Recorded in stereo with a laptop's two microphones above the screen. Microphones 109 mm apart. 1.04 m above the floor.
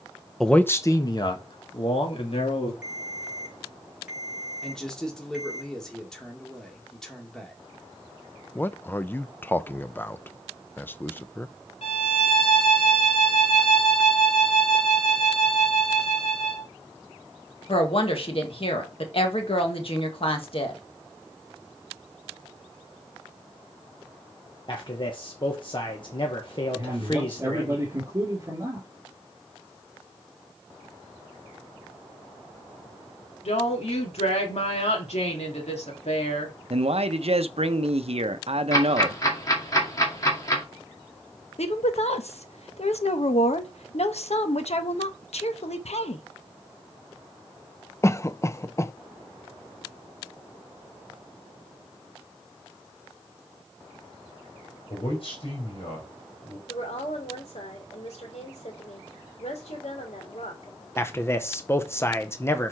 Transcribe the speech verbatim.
A white steam yacht, long and narrow. And just as deliberately as he had turned away, he turned back. "What are you talking about?" asked Lucifer. For a wonder, she didn't hear it, but every girl in the junior class did. After this, both sides never failed to and freeze their everybody ready. concluded from that. Don't you drag my Aunt Jane into this affair. Then why did you just bring me here? I don't know. Leave him with us. There is no reward, no sum which I will not cheerfully pay. A white steam yacht. We were all on one side, and Mister Haney said to me, "Rest your gun on that rock." After this, both sides never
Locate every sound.
0.4 s a man speaking: 5° left (ahead or behind), 0.8 m; by 2.7 s 65° left (ahead or behind), 2.5 m
2.8 s a ringtone: 10° right (ahead or behind), 3.5 m
4.6 s a man speaking: 5° left (ahead or behind), 2 m
8.6 s a man speaking: 20° left (ahead or behind), 0.5 m
11.8 s a violin: 75° left (ahead or behind), 2.5 m
17.7 s a woman speaking: 55° left (ahead or behind), 1.5 m
24.7 s a man speaking: 45° left (ahead or behind), 1.0 m
26.8 s a man speaking: 30° right (ahead or behind), 3 m
33.5 s a woman speaking: 75° left (ahead or behind), 2 m
36.7 s a man speaking: 65° right (ahead or behind), 0.6 m
38.7 s ticking: 30° left (ahead or behind), 2.5 m
41.6 s a woman speaking: 75° left (ahead or behind), 1.0 m
48.0 s a cough: 25° left (ahead or behind), 0.5 m
54.9 s a man speaking: 55° left (ahead or behind), 3 m
56.7 s a woman speaking: 85° left, 3 m
61.0 s a man speaking: 25° left (ahead or behind), 0.7 m